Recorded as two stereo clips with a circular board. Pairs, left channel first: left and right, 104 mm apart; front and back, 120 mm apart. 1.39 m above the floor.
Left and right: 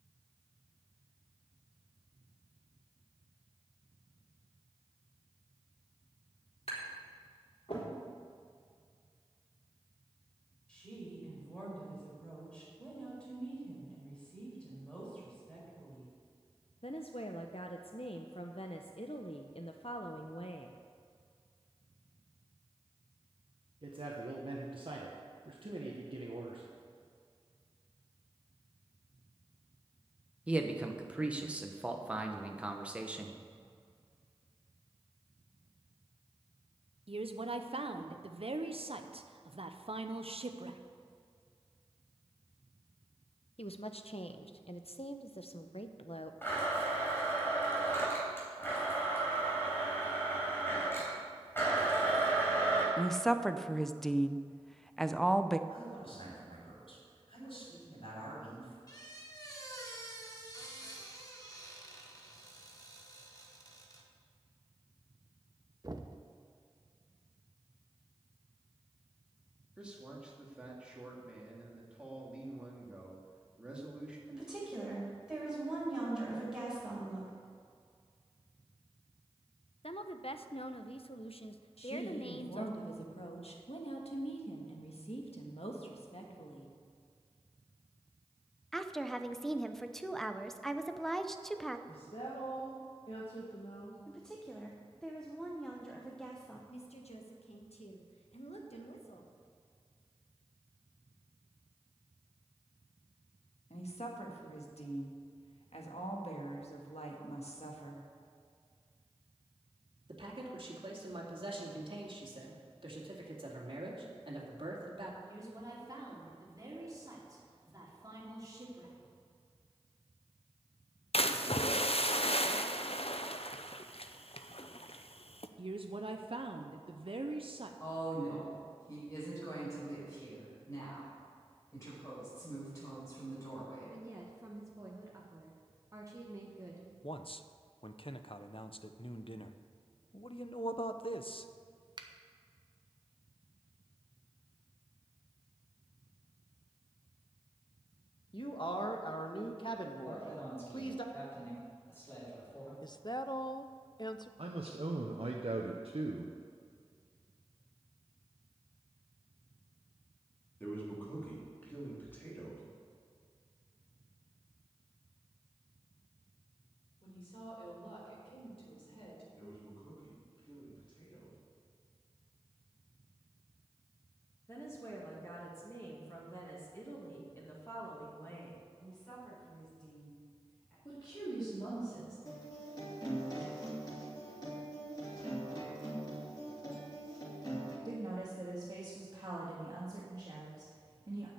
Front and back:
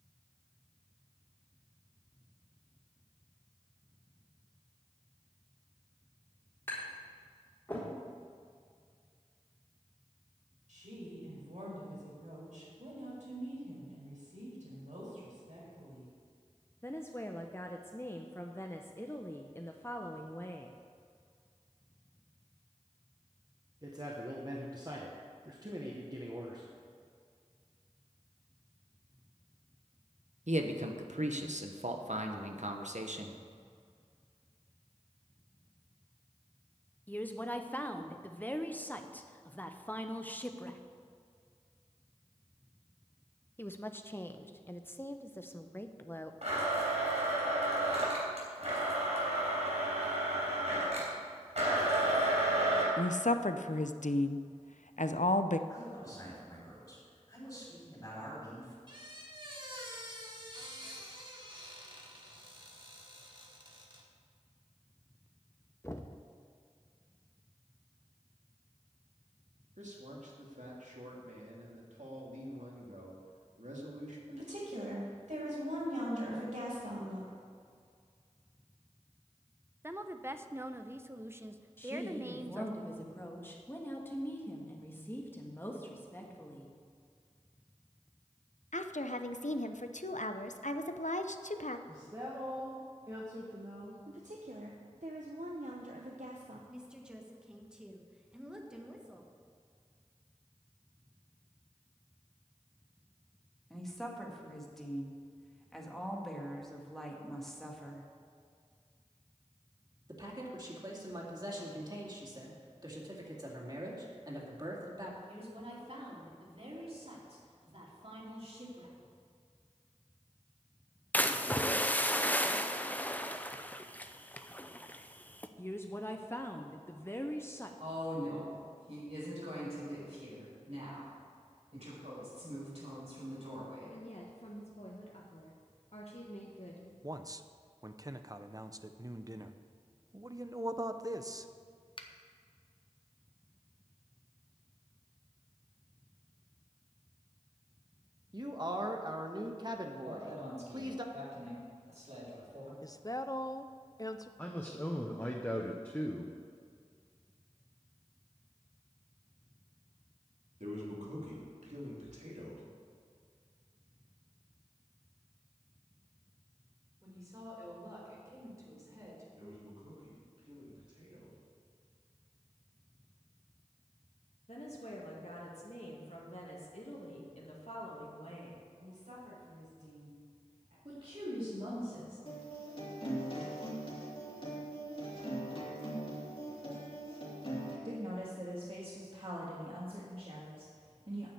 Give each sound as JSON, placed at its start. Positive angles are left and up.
{"t": 6.7, "sound": "tapping", "azimuth_deg": 70, "distance_m": 4.5}
{"t": 10.7, "sound": "a woman speaking", "azimuth_deg": 170, "distance_m": 5.0}
{"t": 16.8, "sound": "a woman speaking", "azimuth_deg": 70, "distance_m": 0.6}
{"t": 23.8, "sound": "a man speaking", "azimuth_deg": -125, "distance_m": 1.2}
{"t": 30.5, "sound": "a man speaking", "azimuth_deg": -170, "distance_m": 1.1}
{"t": 37.1, "sound": "a woman speaking", "azimuth_deg": -75, "distance_m": 0.8}
{"t": 43.6, "sound": "a woman speaking", "azimuth_deg": 70, "distance_m": 0.7}
{"t": 46.4, "sound": "a blender", "azimuth_deg": 155, "distance_m": 3.0}
{"t": 53.0, "sound": "a woman speaking", "azimuth_deg": 0, "distance_m": 0.6}
{"t": 55.7, "sound": "a man speaking", "azimuth_deg": 60, "distance_m": 5.0}
{"t": 58.9, "sound": "a squeak", "azimuth_deg": 135, "distance_m": 1.5}
{"t": 65.8, "sound": "knocking", "azimuth_deg": -60, "distance_m": 0.7}
{"t": 69.8, "sound": "a man speaking", "azimuth_deg": -170, "distance_m": 2.5}
{"t": 74.3, "sound": "a woman speaking", "azimuth_deg": -175, "distance_m": 5.0}
{"t": 79.8, "sound": "a woman speaking", "azimuth_deg": 110, "distance_m": 0.6}
{"t": 81.8, "sound": "a woman speaking", "azimuth_deg": 70, "distance_m": 1.6}
{"t": 88.7, "sound": "a woman speaking", "azimuth_deg": 0, "distance_m": 0.7}
{"t": 91.9, "sound": "a woman speaking", "azimuth_deg": 115, "distance_m": 1.5}
{"t": 94.1, "sound": "a woman speaking", "azimuth_deg": 170, "distance_m": 0.9}
{"t": 96.7, "sound": "a woman speaking", "azimuth_deg": 95, "distance_m": 1.5}
{"t": 103.7, "sound": "a woman speaking", "azimuth_deg": 85, "distance_m": 1.9}
{"t": 110.1, "sound": "a man speaking", "azimuth_deg": -125, "distance_m": 2.5}
{"t": 115.2, "sound": "a woman speaking", "azimuth_deg": -145, "distance_m": 3.0}
{"t": 121.1, "sound": "a splash", "azimuth_deg": 75, "distance_m": 0.6}
{"t": 125.6, "sound": "a woman speaking", "azimuth_deg": -70, "distance_m": 0.6}
{"t": 127.8, "sound": "a woman speaking", "azimuth_deg": 150, "distance_m": 5.0}
{"t": 133.9, "sound": "a woman speaking", "azimuth_deg": -30, "distance_m": 1.3}
{"t": 137.0, "sound": "a man speaking", "azimuth_deg": 120, "distance_m": 0.6}
{"t": 142.0, "sound": "a finger snap", "azimuth_deg": -45, "distance_m": 0.8}
{"t": 148.3, "sound": "a man speaking", "azimuth_deg": 125, "distance_m": 1.2}
{"t": 150.0, "sound": "a man speaking", "azimuth_deg": 155, "distance_m": 4.5}
{"t": 152.8, "sound": "a woman speaking", "azimuth_deg": 50, "distance_m": 0.6}
{"t": 154.4, "sound": "a man speaking", "azimuth_deg": -75, "distance_m": 0.9}
{"t": 160.6, "sound": "a man speaking", "azimuth_deg": 160, "distance_m": 3.0}
{"t": 167.0, "sound": "a woman speaking", "azimuth_deg": 115, "distance_m": 4.0}
{"t": 169.3, "sound": "a man speaking", "azimuth_deg": 140, "distance_m": 5.0}
{"t": 174.5, "sound": "a woman speaking", "azimuth_deg": 25, "distance_m": 2.0}
{"t": 178.8, "sound": "a woman speaking", "azimuth_deg": 170, "distance_m": 5.0}
{"t": 180.8, "sound": "a woman speaking", "azimuth_deg": 135, "distance_m": 3.0}
{"t": 182.2, "sound": "a guitar", "azimuth_deg": 40, "distance_m": 3.0}
{"t": 187.8, "sound": "a woman speaking", "azimuth_deg": -140, "distance_m": 1.6}